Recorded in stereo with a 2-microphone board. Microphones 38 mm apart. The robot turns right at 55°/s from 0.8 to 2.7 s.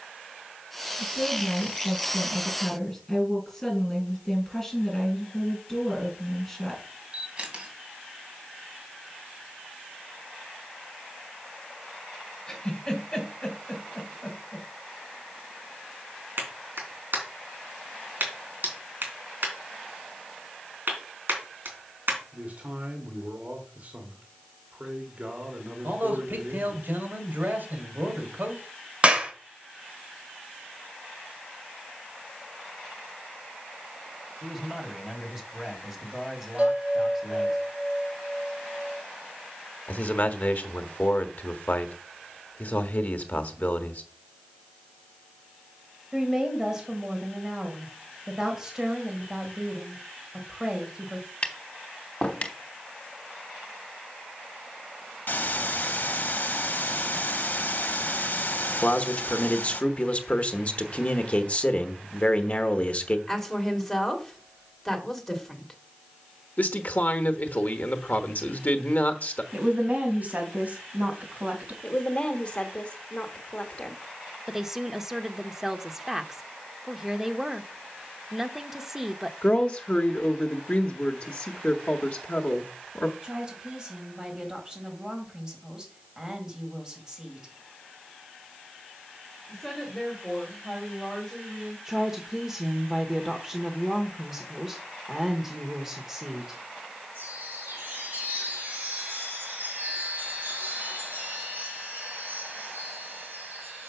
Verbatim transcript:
The third night I spent at the Cutters, I woke suddenly with the impression that I had heard a door open and shut. It was time we were off to summer. Pray God another All those pigtailed gentlemen dressed in embroidered coats. He was muttering under his breath as the guards locked Doc's legs. As his imagination went forward to a fight, he saw hideous possibilities. He remained thus for more than an hour, without stirring and without breathing, a prey to her. Laws which permitted scrupulous persons to communicate sitting very narrowly escaped. As for himself, that was different. This decline of Italy in the provinces did not stop. It was the man who said this, not the collector. It was the man who said this, not the collector. But they soon asserted themselves as facts, for here they were. Nothing to see but... Girls hurried over the greensward to seek their father's cattle, or... Try to please him by the adoption of wrong principles, and you will succeed. The Senate, therefore, having largely re- Try to please him by the adoption of wrong principles, and you will succeed.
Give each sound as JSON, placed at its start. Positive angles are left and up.
{"t": 1.0, "sound": "a woman speaking", "azimuth_deg": 75, "distance_m": 5.0}
{"t": 7.1, "sound": "a camera shutter", "side_deg": -30, "distance_m": 2.5}
{"t": 12.5, "sound": "a giggle", "side_deg": 15, "distance_m": 2.5}
{"t": 16.4, "sound": "a clap", "side_deg": -60, "distance_m": 3.0}
{"t": 22.3, "sound": "a man speaking", "side_deg": -45, "distance_m": 1.4}
{"t": 25.8, "sound": "a man speaking", "side_deg": -65, "distance_m": 2.5}
{"t": 29.0, "sound": "a clap", "side_deg": -35, "distance_m": 1.4}
{"t": 34.4, "sound": "a man speaking", "side_deg": -5, "distance_m": 2.5}
{"t": 36.6, "sound": "a bell", "side_deg": -35, "distance_m": 2.5}
{"t": 39.9, "sound": "a man speaking", "side_deg": 45, "distance_m": 1.0}
{"t": 46.1, "sound": "a woman speaking", "side_deg": -15, "distance_m": 1.9}
{"t": 51.4, "sound": "tapping", "side_deg": 30, "distance_m": 1.1}
{"t": 55.3, "sound": "a hiss", "side_deg": 60, "distance_m": 1.0}
{"t": 58.8, "sound": "a man speaking", "side_deg": 35, "distance_m": 1.0}
{"t": 63.3, "sound": "a woman speaking", "side_deg": 5, "distance_m": 2.0}
{"t": 66.6, "sound": "a man speaking", "side_deg": 45, "distance_m": 0.9}
{"t": 69.5, "sound": "a woman speaking", "side_deg": -45, "distance_m": 3.0}
{"t": 71.8, "sound": "a woman speaking", "side_deg": 30, "distance_m": 1.2}
{"t": 74.5, "sound": "a woman speaking", "side_deg": -15, "distance_m": 0.8}
{"t": 79.4, "sound": "a woman speaking", "side_deg": 30, "distance_m": 0.9}
{"t": 83.2, "sound": "a woman speaking", "side_deg": -20, "distance_m": 3.0}
{"t": 89.5, "sound": "a woman speaking", "side_deg": 5, "distance_m": 1.8}
{"t": 91.8, "sound": "a woman speaking", "side_deg": -10, "distance_m": 1.0}
{"t": 97.1, "sound": "a chime", "side_deg": -70, "distance_m": 3.5}